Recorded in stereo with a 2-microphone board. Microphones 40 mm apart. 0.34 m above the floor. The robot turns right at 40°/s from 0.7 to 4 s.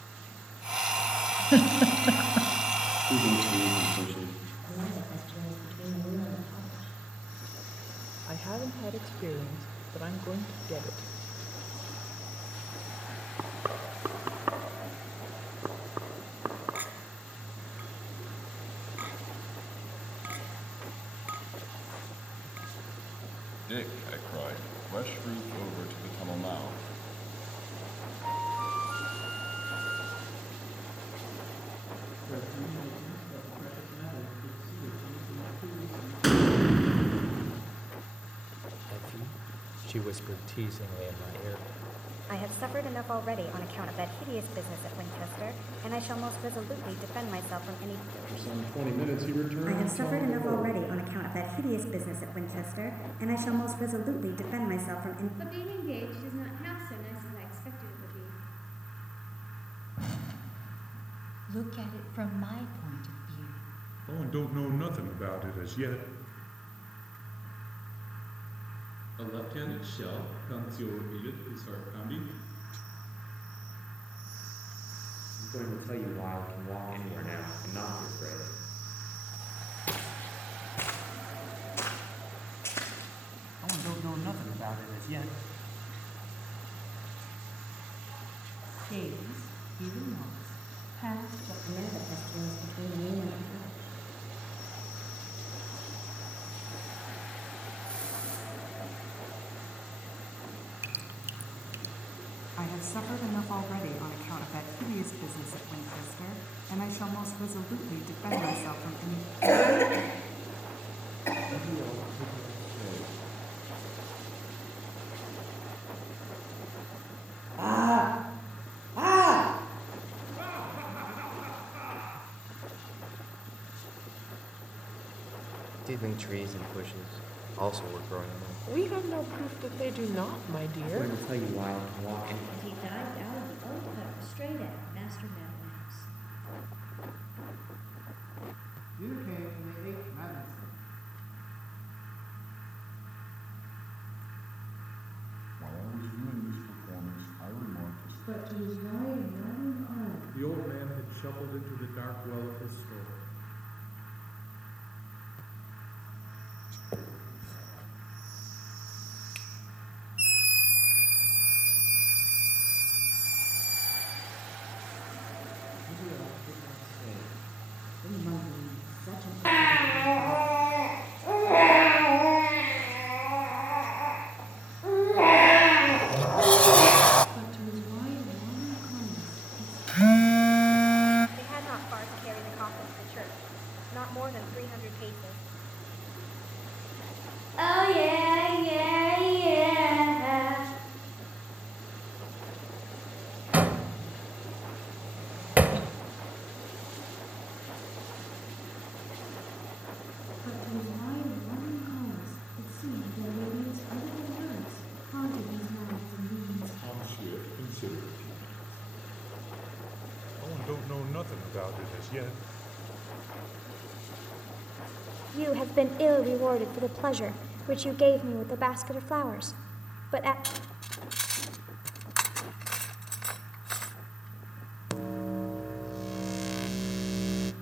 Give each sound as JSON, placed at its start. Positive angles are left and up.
{"t": 1.5, "sound": "a giggle", "side_deg": 30, "distance_m": 1.6}
{"t": 3.1, "sound": "a man speaking", "azimuth_deg": -35, "distance_m": 9.0}
{"t": 4.7, "sound": "a woman speaking", "side_deg": -15, "distance_m": 10.0}
{"t": 8.3, "sound": "a woman speaking", "side_deg": 5, "distance_m": 1.0}
{"t": 13.4, "sound": "knocking", "side_deg": -75, "distance_m": 2.5}
{"t": 16.8, "sound": "a clink", "side_deg": -45, "distance_m": 2.0}
{"t": 23.7, "sound": "a man speaking", "side_deg": 35, "distance_m": 1.9}
{"t": 28.2, "sound": "a flute", "side_deg": 5, "distance_m": 1.6}
{"t": 32.3, "sound": "a man speaking", "side_deg": 40, "distance_m": 5.0}
{"t": 36.2, "sound": "an explosion", "side_deg": 0, "distance_m": 2.5}
{"t": 38.9, "sound": "a man speaking", "side_deg": -5, "distance_m": 0.9}
{"t": 42.3, "sound": "a woman speaking", "side_deg": -35, "distance_m": 1.5}
{"t": 48.1, "sound": "a man speaking", "side_deg": -25, "distance_m": 7.0}
{"t": 49.7, "sound": "a woman speaking", "side_deg": -80, "distance_m": 4.5}
{"t": 55.4, "sound": "a woman speaking", "side_deg": -10, "distance_m": 8.5}
{"t": 60.0, "sound": "an explosion", "side_deg": 20, "distance_m": 1.9}
{"t": 61.5, "sound": "a woman speaking", "side_deg": 15, "distance_m": 2.0}
{"t": 64.1, "sound": "a man speaking", "side_deg": -5, "distance_m": 4.0}
{"t": 69.2, "sound": "a man speaking", "side_deg": 0, "distance_m": 5.5}
{"t": 75.4, "sound": "a man speaking", "side_deg": 45, "distance_m": 7.5}
{"t": 79.9, "sound": "footsteps", "side_deg": 40, "distance_m": 3.0}
{"t": 83.6, "sound": "a man speaking", "side_deg": -65, "distance_m": 3.0}
{"t": 88.9, "sound": "a woman speaking", "side_deg": 15, "distance_m": 2.5}
{"t": 91.7, "sound": "a woman speaking", "side_deg": -75, "distance_m": 6.5}
{"t": 97.8, "sound": "a hiss", "side_deg": 25, "distance_m": 4.0}
{"t": 100.8, "sound": "dripping", "side_deg": -80, "distance_m": 1.0}
{"t": 102.6, "sound": "a woman speaking", "side_deg": 65, "distance_m": 3.0}
{"t": 108.3, "sound": "a cough", "side_deg": 70, "distance_m": 8.0}
{"t": 111.5, "sound": "a man speaking", "side_deg": -50, "distance_m": 7.0}
{"t": 117.6, "sound": "a scream", "side_deg": -85, "distance_m": 7.5}
{"t": 120.3, "sound": "laughter", "side_deg": -50, "distance_m": 5.5}
{"t": 125.9, "sound": "a man speaking", "side_deg": -20, "distance_m": 1.2}
{"t": 128.7, "sound": "a woman speaking", "side_deg": 10, "distance_m": 1.3}
{"t": 130.8, "sound": "a man speaking", "side_deg": -45, "distance_m": 5.0}
{"t": 132.5, "sound": "a woman speaking", "side_deg": 5, "distance_m": 8.0}
{"t": 139.0, "sound": "a man speaking", "side_deg": -45, "distance_m": 3.5}
{"t": 145.6, "sound": "a man speaking", "side_deg": -50, "distance_m": 2.5}
{"t": 148.3, "sound": "a woman speaking", "side_deg": -5, "distance_m": 5.5}
{"t": 150.3, "sound": "a man speaking", "side_deg": 70, "distance_m": 4.5}
{"t": 156.9, "sound": "a finger snap", "side_deg": 10, "distance_m": 1.7}
{"t": 160.2, "sound": "a scream", "side_deg": -35, "distance_m": 2.0}
{"t": 165.9, "sound": "a man speaking", "side_deg": 15, "distance_m": 6.5}
{"t": 168.0, "sound": "a woman speaking", "side_deg": 25, "distance_m": 5.0}
{"t": 169.4, "sound": "a baby crying", "side_deg": 50, "distance_m": 7.0}
{"t": 175.9, "sound": "a sliding door", "side_deg": 30, "distance_m": 0.6}
{"t": 177.3, "sound": "a woman speaking", "side_deg": -5, "distance_m": 4.0}
{"t": 179.9, "sound": "a phone buzzing", "side_deg": 25, "distance_m": 0.6}
{"t": 181.4, "sound": "a woman speaking", "side_deg": 30, "distance_m": 1.7}
{"t": 187.6, "sound": "singing", "side_deg": -35, "distance_m": 9.5}
{"t": 193.5, "sound": "a door slam", "side_deg": -40, "distance_m": 1.0}
{"t": 200.4, "sound": "a woman speaking", "side_deg": 70, "distance_m": 4.5}
{"t": 206.8, "sound": "a man speaking", "side_deg": 60, "distance_m": 6.5}
{"t": 210.4, "sound": "a man speaking", "side_deg": 5, "distance_m": 1.1}
{"t": 215.3, "sound": "a woman speaking", "side_deg": -20, "distance_m": 1.0}
{"t": 220.4, "sound": "cutlery clinking", "side_deg": 10, "distance_m": 0.6}
{"t": 224.9, "sound": "a microwave", "side_deg": 5, "distance_m": 1.1}